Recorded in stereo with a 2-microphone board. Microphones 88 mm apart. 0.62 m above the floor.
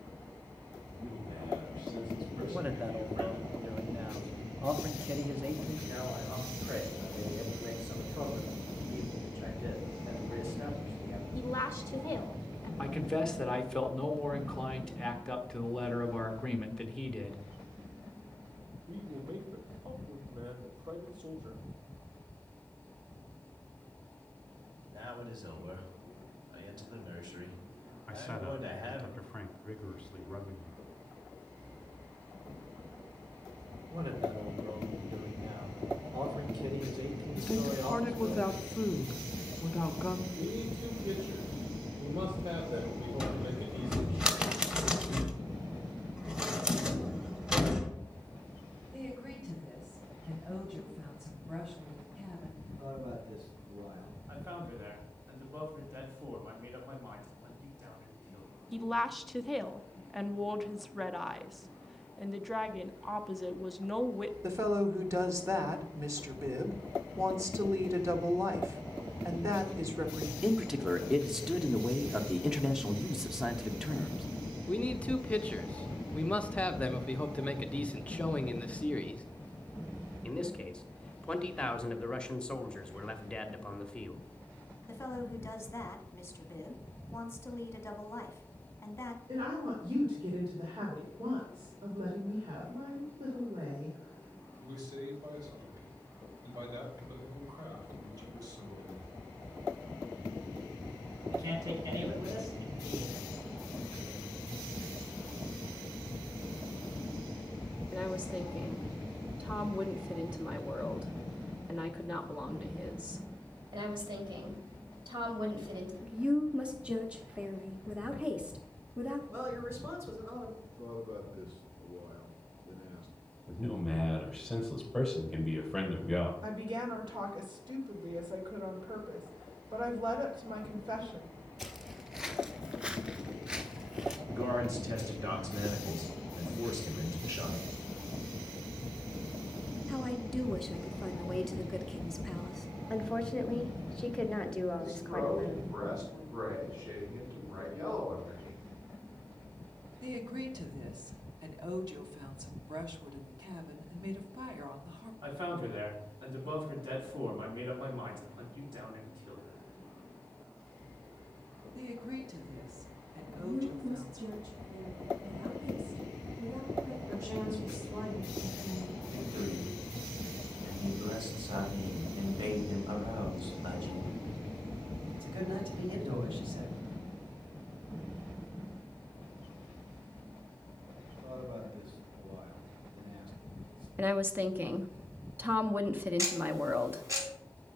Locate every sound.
0.9 s a man speaking: 60° right (ahead or behind), 5 m
2.5 s a man speaking: 20° right (ahead or behind), 0.6 m
5.9 s a man speaking: 30° right (ahead or behind), 2.5 m
11.3 s a woman speaking: 30° left (ahead or behind), 0.7 m
12.8 s a man speaking: 10° left (ahead or behind), 1.1 m
18.9 s a man speaking: 55° right (ahead or behind), 0.9 m
24.9 s a man speaking: 50° right (ahead or behind), 2 m
28.1 s a man speaking: 15° left (ahead or behind), 1.1 m
33.9 s a man speaking: 55° right (ahead or behind), 1.5 m
37.4 s a woman speaking: 15° left (ahead or behind), 0.7 m
40.4 s a man speaking: 60° right (ahead or behind), 1.7 m
43.2 s a cupboard door: 10° right (ahead or behind), 1.1 m
48.9 s a woman speaking: 5° right (ahead or behind), 2 m
52.6 s a man speaking: 75° right (ahead or behind), 5 m
54.3 s a man speaking: 35° right (ahead or behind), 1.4 m
58.7 s a woman speaking: centre (ahead or behind), 0.6 m
64.4 s a woman speaking: 35° right (ahead or behind), 1.0 m
70.4 s a man speaking: 5° right (ahead or behind), 0.8 m
74.7 s a man speaking: 15° left (ahead or behind), 0.6 m
80.2 s a man speaking: 10° left (ahead or behind), 0.9 m
84.9 s a woman speaking: 30° left (ahead or behind), 1.3 m
89.3 s a woman speaking: 65° right (ahead or behind), 2 m
94.6 s a man speaking: 45° right (ahead or behind), 3.5 m
101.3 s a man speaking: 40° right (ahead or behind), 4 m
107.9 s a woman speaking: 15° right (ahead or behind), 0.9 m
113.7 s a woman speaking: 70° right (ahead or behind), 3 m
116.0 s a woman speaking: 15° right (ahead or behind), 1.1 m
119.3 s a woman speaking: 25° right (ahead or behind), 3 m
120.6 s a man speaking: 75° right (ahead or behind), 5.5 m
123.5 s a man speaking: centre (ahead or behind), 3.5 m
126.4 s a woman speaking: 60° right (ahead or behind), 2 m
131.6 s footsteps: 5° right (ahead or behind), 1.0 m; by 134.2 s 10° right (ahead or behind), 1.0 m
134.3 s a man speaking: 35° right (ahead or behind), 1.4 m
139.9 s a woman speaking: 5° left (ahead or behind), 0.8 m
142.9 s a woman speaking: 10° left (ahead or behind), 1.0 m
144.8 s a man speaking: 50° right (ahead or behind), 5 m
150.0 s a woman speaking: 50° right (ahead or behind), 1.2 m
155.2 s a man speaking: 70° right (ahead or behind), 4.5 m
161.8 s a woman speaking: 40° right (ahead or behind), 1.0 m
163.3 s a woman speaking: 60° right (ahead or behind), 5 m
167.1 s a woman speaking: 35° right (ahead or behind), 2 m
169.0 s a man speaking: 75° right (ahead or behind), 2.5 m
175.1 s a man speaking: 80° right, 3 m
181.1 s a man speaking: 75° right (ahead or behind), 2.5 m
184.0 s a woman speaking: 20° right (ahead or behind), 0.6 m
186.2 s ticking: 35° right (ahead or behind), 2.5 m